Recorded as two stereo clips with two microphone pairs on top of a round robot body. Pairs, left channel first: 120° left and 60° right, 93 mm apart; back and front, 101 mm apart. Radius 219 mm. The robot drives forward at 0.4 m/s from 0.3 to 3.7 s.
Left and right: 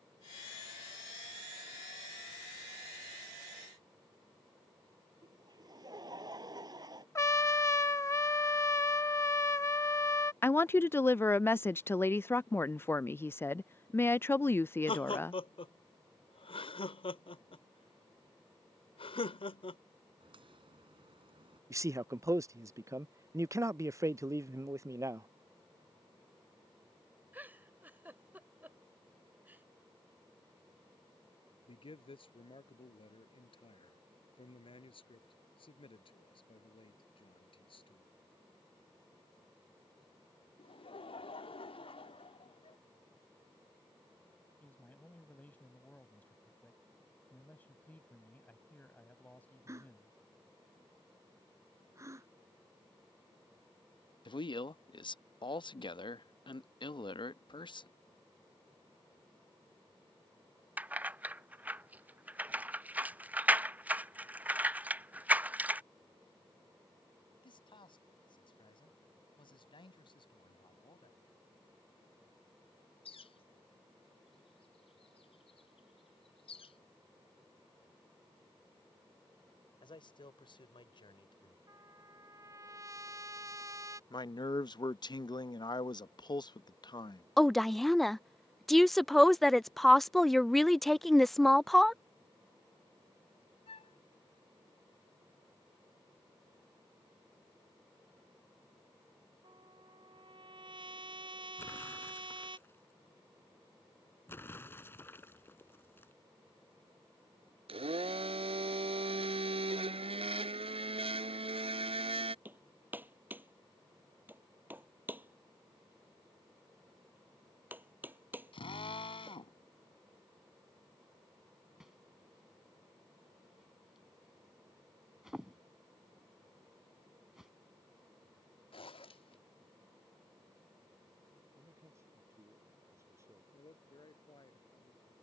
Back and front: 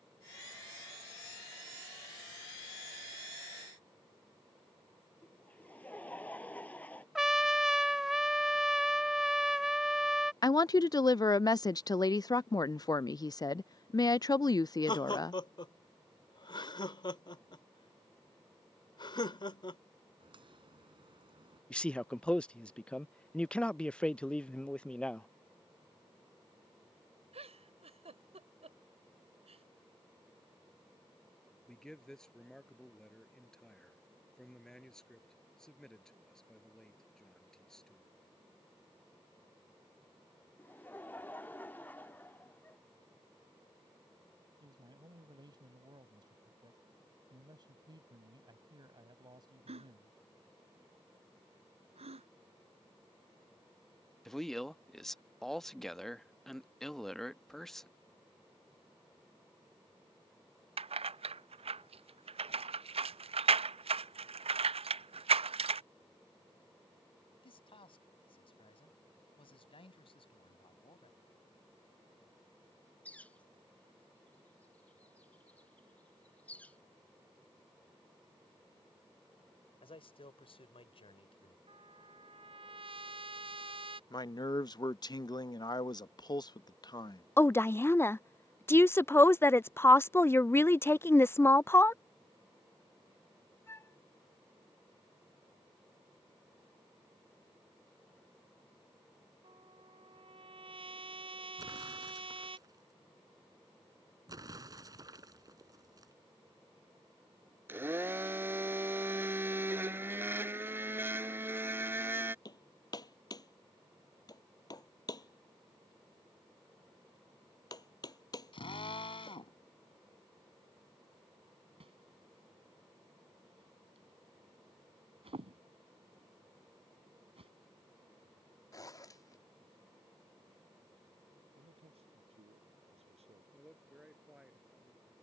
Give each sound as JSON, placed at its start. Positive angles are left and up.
{"t": 5.2, "sound": "laughter", "azimuth_deg": -105}
{"t": 7.2, "sound": "a trumpet", "azimuth_deg": 85}
{"t": 10.4, "sound": "a woman speaking", "azimuth_deg": 180}
{"t": 14.9, "sound": "laughter", "azimuth_deg": 140}
{"t": 20.2, "sound": "a crack", "azimuth_deg": -35}
{"t": 21.7, "sound": "a man speaking", "azimuth_deg": -100}
{"t": 27.3, "sound": "a giggle", "azimuth_deg": 10}
{"t": 31.7, "sound": "a man speaking", "azimuth_deg": 95}
{"t": 40.6, "sound": "laughter", "azimuth_deg": 110}
{"t": 44.6, "sound": "a man speaking", "azimuth_deg": 50}
{"t": 49.7, "sound": "a gasp", "azimuth_deg": 0}
{"t": 54.2, "sound": "a man speaking", "azimuth_deg": 95}
{"t": 60.8, "sound": "keys jangling", "azimuth_deg": 10}
{"t": 67.4, "sound": "a man speaking", "azimuth_deg": 150}
{"t": 73.0, "sound": "a bird", "azimuth_deg": 105}
{"t": 79.8, "sound": "a man speaking", "azimuth_deg": 155}
{"t": 81.7, "sound": "a trumpet", "azimuth_deg": -10}
{"t": 84.1, "sound": "a man speaking", "azimuth_deg": 150}
{"t": 87.4, "sound": "a woman speaking", "azimuth_deg": -145}
{"t": 93.7, "sound": "a flute", "azimuth_deg": 115}
{"t": 99.4, "sound": "a trumpet", "azimuth_deg": -30}
{"t": 101.6, "sound": "an explosion", "azimuth_deg": 55}
{"t": 107.7, "sound": "a blender", "azimuth_deg": -65}
{"t": 112.5, "sound": "hammering", "azimuth_deg": -130}
{"t": 118.5, "sound": "a drill", "azimuth_deg": 145}
{"t": 121.8, "sound": "a whoosh", "azimuth_deg": 25}
{"t": 128.7, "sound": "a zipper", "azimuth_deg": 130}
{"t": 131.6, "sound": "a man speaking", "azimuth_deg": 0}
{"t": 133.5, "sound": "a man speaking", "azimuth_deg": 80}